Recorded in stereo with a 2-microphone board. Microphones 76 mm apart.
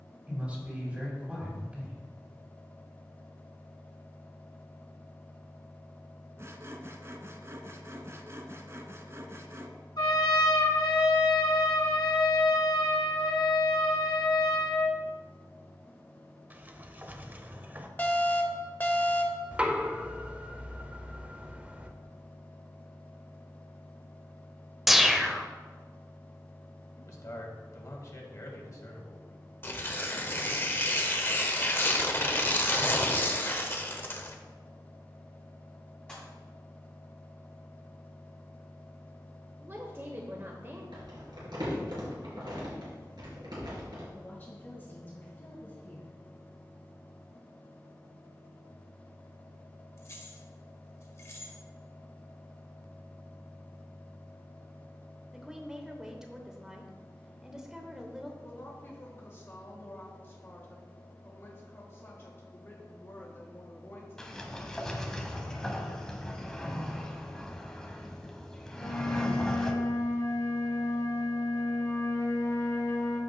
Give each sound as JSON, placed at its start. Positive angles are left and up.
{"t": 0.3, "sound": "a man speaking", "side_deg": -15, "distance_m": 2.5}
{"t": 6.4, "sound": "sawing", "side_deg": -35, "distance_m": 0.7}
{"t": 10.0, "sound": "a trumpet", "side_deg": 70, "distance_m": 1.0}
{"t": 16.5, "sound": "a sliding door", "side_deg": -25, "distance_m": 0.5}
{"t": 18.0, "sound": "an alarm", "side_deg": 25, "distance_m": 0.8}
{"t": 19.5, "sound": "knocking", "side_deg": -20, "distance_m": 0.7}
{"t": 24.9, "sound": "a whoosh", "side_deg": -5, "distance_m": 0.5}
{"t": 26.9, "sound": "a man speaking", "side_deg": 45, "distance_m": 1.7}
{"t": 29.6, "sound": "tearing paper", "side_deg": 25, "distance_m": 0.8}
{"t": 36.1, "sound": "a pop", "side_deg": 10, "distance_m": 2.5}
{"t": 39.6, "sound": "a woman speaking", "side_deg": -35, "distance_m": 0.9}
{"t": 40.9, "sound": "crumpling", "side_deg": -75, "distance_m": 3.5}
{"t": 44.1, "sound": "a woman speaking", "side_deg": 30, "distance_m": 1.8}
{"t": 50.0, "sound": "keys jangling", "side_deg": 40, "distance_m": 1.1}
{"t": 55.3, "sound": "a woman speaking", "side_deg": -10, "distance_m": 0.9}
{"t": 58.4, "sound": "a woman speaking", "side_deg": 35, "distance_m": 1.7}
{"t": 64.2, "sound": "a sliding door", "side_deg": 5, "distance_m": 0.9}
{"t": 68.7, "sound": "a flute", "side_deg": 35, "distance_m": 0.9}